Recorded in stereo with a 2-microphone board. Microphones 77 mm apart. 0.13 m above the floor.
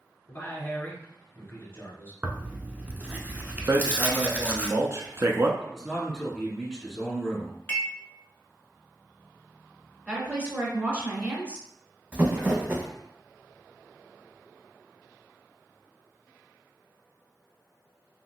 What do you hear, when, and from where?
0.3 s a man speaking: 35° left (ahead or behind), 1.8 m
2.2 s tearing paper: 20° right (ahead or behind), 0.6 m
3.7 s hammering: 35° right (ahead or behind), 0.5 m
5.6 s a man speaking: centre (ahead or behind), 1.4 m
7.7 s dishes clattering: 25° left (ahead or behind), 0.9 m
10.1 s a woman speaking: 20° right (ahead or behind), 1.1 m
12.1 s crumpling: 20° right (ahead or behind), 1.5 m